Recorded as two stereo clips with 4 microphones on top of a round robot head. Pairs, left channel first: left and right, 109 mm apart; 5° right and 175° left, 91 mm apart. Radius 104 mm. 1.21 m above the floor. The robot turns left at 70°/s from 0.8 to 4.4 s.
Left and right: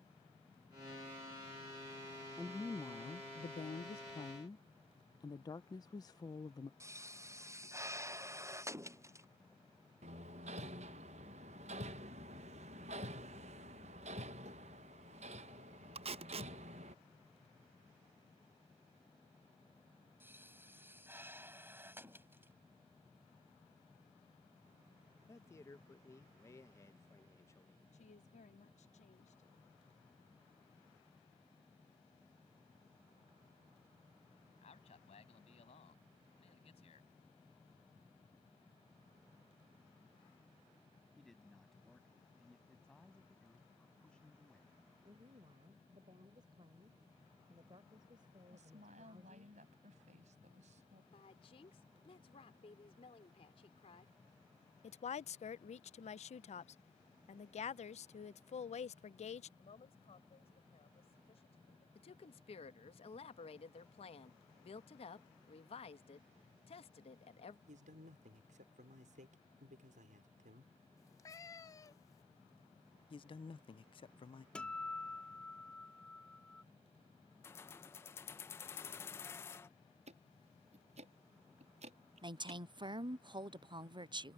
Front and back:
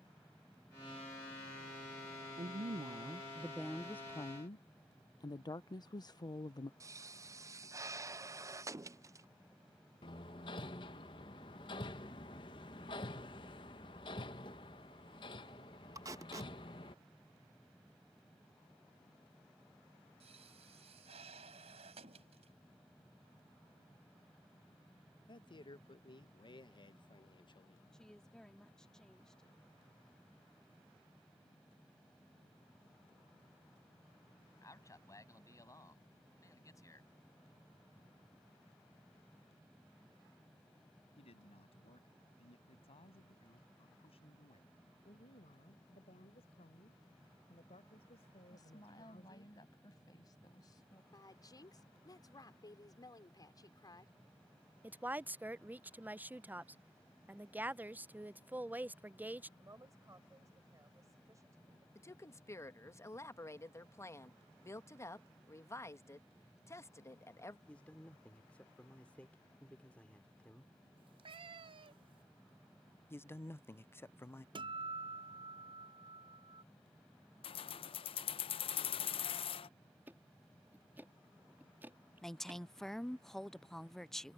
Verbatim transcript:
And meanwhile, the band was playing, and the darkness was full of the... That theater put me way ahead financially. She is very much changed. Our chuck wagon will be along. Man, it gets here. He didn't know to work, and looked at the size of the group pushing it away. And meanwhile, the band was playing, and the darkness was full. A smile lighting up her face that was smoke. Hi, Jinx. Let's wrap baby's milling patch, he cried. Its wide skirt reached to my shoe tops, and the gathers to its full waist were gauged. A moment's confidence with her was sufficient. The two conspirators elaborated their plan, built it up, revised it, tested it at every... He's done nothing except for my sake, and because I asked him. He's done nothing except for my... Maintain firm hold upon virtue.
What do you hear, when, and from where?
2.4 s a woman speaking: straight behind; by 6.7 s 35° left
6.8 s a pop: 145° right
10.0 s hammering: 55° right
15.9 s tape being pulled: 120° right
20.2 s a pop: 160° right
25.3 s a man speaking: 25° left
27.9 s a woman speaking: 80° left
34.6 s a man speaking: 50° left
41.2 s a man speaking: straight ahead
42.7 s a man speaking: 5° left
45.0 s a woman speaking: 30° right
48.5 s a woman speaking: 60° right
51.1 s a woman speaking: 45° left
54.8 s a woman speaking: 105° left
59.6 s a woman speaking: 120° left
62.0 s a woman speaking: 55° left
67.7 s a man speaking: 85° right
71.0 s a cat meowing: 150° left
73.1 s a man speaking: 60° left
74.5 s a guitar: 170° left
77.4 s keys jangling: 15° left
80.1 s ticking: 110° right
82.2 s a woman speaking: 90° right